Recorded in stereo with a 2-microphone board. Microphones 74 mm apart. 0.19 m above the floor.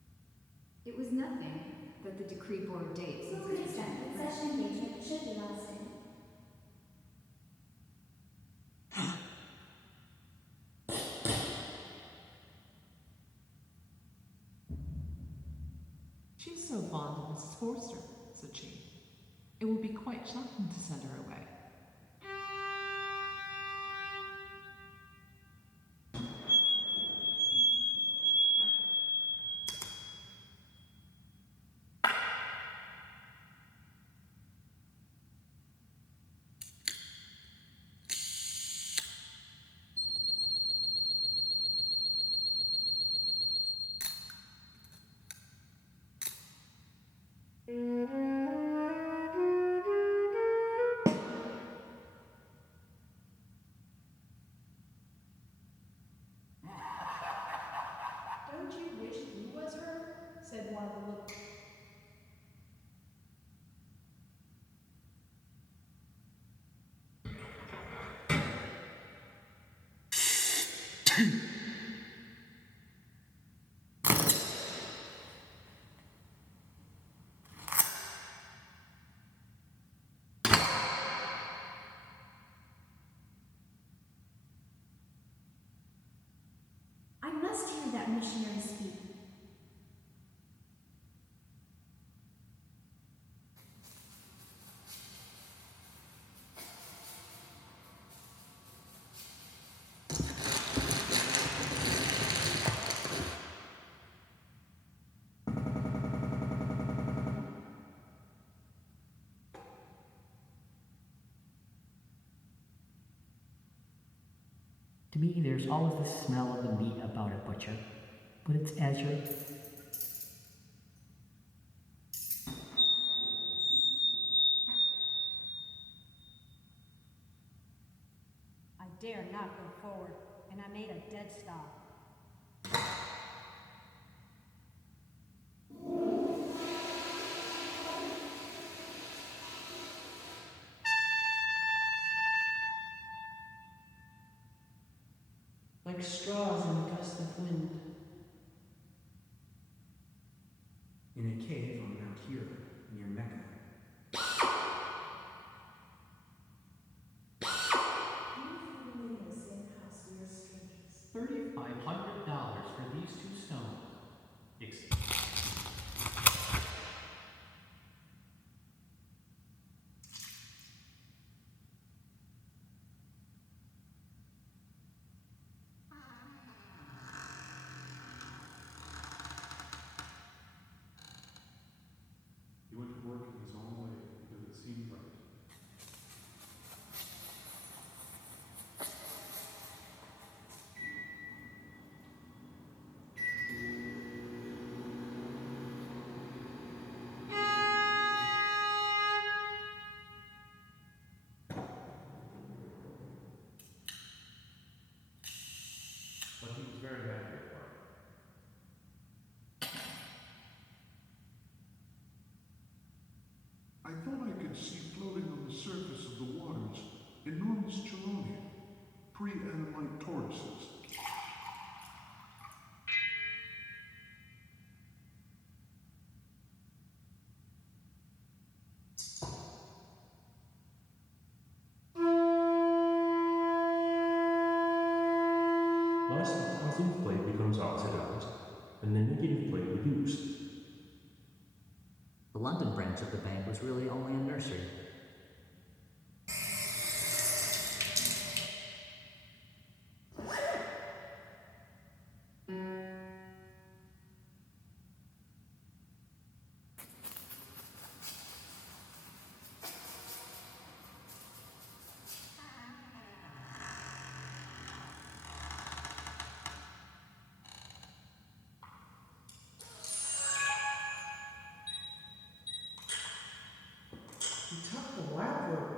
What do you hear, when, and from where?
0.8 s a woman speaking: 50° right (ahead or behind), 3 m; by 4.3 s 45° left (ahead or behind), 2.5 m
3.3 s a woman speaking: 35° left (ahead or behind), 4.5 m
8.9 s a gasp: 40° left (ahead or behind), 0.5 m
10.9 s writing: 30° right (ahead or behind), 3.5 m
14.7 s a thud: 60° left (ahead or behind), 1.5 m
16.4 s a woman speaking: 15° right (ahead or behind), 1.3 m
22.2 s a violin: 15° right (ahead or behind), 0.9 m
26.1 s a fire alarm: 15° left (ahead or behind), 5.5 m
29.7 s a finger snap: 40° left (ahead or behind), 1.1 m
32.0 s breaking glass: 65° left (ahead or behind), 2.5 m
36.6 s a camera shutter: 10° right (ahead or behind), 0.7 m
40.0 s an alarm clock: 50° right (ahead or behind), 3 m
44.0 s a camera shutter: 10° right (ahead or behind), 0.8 m
47.7 s a flute: 20° right (ahead or behind), 0.8 m
51.1 s a snare drum: 40° right (ahead or behind), 0.8 m
56.6 s laughter: 20° right (ahead or behind), 1.1 m
58.5 s a woman speaking: 60° right (ahead or behind), 3.5 m
61.3 s a finger snap: 55° left (ahead or behind), 4 m
67.2 s a cupboard door: 15° left (ahead or behind), 0.9 m
70.1 s breathing: 5° left (ahead or behind), 0.6 m
74.0 s tearing paper: 30° right (ahead or behind), 0.8 m
80.4 s a door slam: 15° right (ahead or behind), 1.6 m
87.2 s a woman speaking: 30° right (ahead or behind), 2 m
93.6 s footsteps: 50° right (ahead or behind), 2.5 m; by 101.1 s 80° right, 8 m
100.1 s crumpling: 70° right (ahead or behind), 0.9 m
105.5 s a gunshot: 55° left (ahead or behind), 2 m
109.5 s tapping: 5° left (ahead or behind), 2.5 m
115.1 s a man speaking: 25° left (ahead or behind), 1.1 m
119.2 s keys jangling: 50° right (ahead or behind), 2 m
122.5 s a fire alarm: 20° left (ahead or behind), 2.5 m
128.8 s a woman speaking: 15° left (ahead or behind), 1.0 m
132.6 s a door slam: 50° right (ahead or behind), 1.9 m
135.7 s a toilet flushing: 50° right (ahead or behind), 3.5 m
140.8 s a trumpet: centre (ahead or behind), 1.0 m
145.8 s a woman speaking: 10° left (ahead or behind), 3.5 m
151.2 s a man speaking: 10° left (ahead or behind), 3.5 m
154.1 s a drill: 10° right (ahead or behind), 1.9 m
158.3 s a woman speaking: 40° right (ahead or behind), 3.5 m
161.1 s a man speaking: 25° right (ahead or behind), 1.7 m
164.9 s sawing: 25° left (ahead or behind), 0.6 m
170.0 s a splash: 35° left (ahead or behind), 1.7 m
175.9 s a squeak: 50° left (ahead or behind), 0.8 m
182.7 s a man speaking: 50° right (ahead or behind), 4.5 m
185.5 s footsteps: 20° right (ahead or behind), 2.5 m; by 190.7 s 30° right (ahead or behind), 2.5 m
190.8 s a microwave: centre (ahead or behind), 3.5 m
197.3 s a violin: 45° right (ahead or behind), 0.8 m
201.5 s a sliding door: 30° left (ahead or behind), 1.8 m
203.6 s a camera shutter: 20° right (ahead or behind), 1.6 m
206.4 s a man speaking: 5° left (ahead or behind), 2.5 m
209.6 s cutlery clinking: 5° left (ahead or behind), 1.4 m
213.8 s a man speaking: 20° right (ahead or behind), 2 m
220.8 s a splash: 25° left (ahead or behind), 1.5 m
222.9 s a bell: 40° left (ahead or behind), 0.6 m
229.0 s a gunshot: 30° left (ahead or behind), 2.5 m
231.9 s a flute: 75° right (ahead or behind), 5 m
236.1 s a man speaking: 60° right (ahead or behind), 2.5 m
242.3 s a man speaking: 40° left (ahead or behind), 1.4 m
246.3 s a running tap: 45° right (ahead or behind), 1.1 m
250.1 s a zipper: 65° left (ahead or behind), 2 m
252.5 s a piano: 60° right (ahead or behind), 4.5 m
256.8 s footsteps: centre (ahead or behind), 0.8 m; by 262.3 s 45° left (ahead or behind), 6 m
262.4 s a squeak: 30° left (ahead or behind), 0.8 m
268.6 s a camera shutter: 60° left (ahead or behind), 3 m
274.5 s a woman speaking: 30° right (ahead or behind), 4 m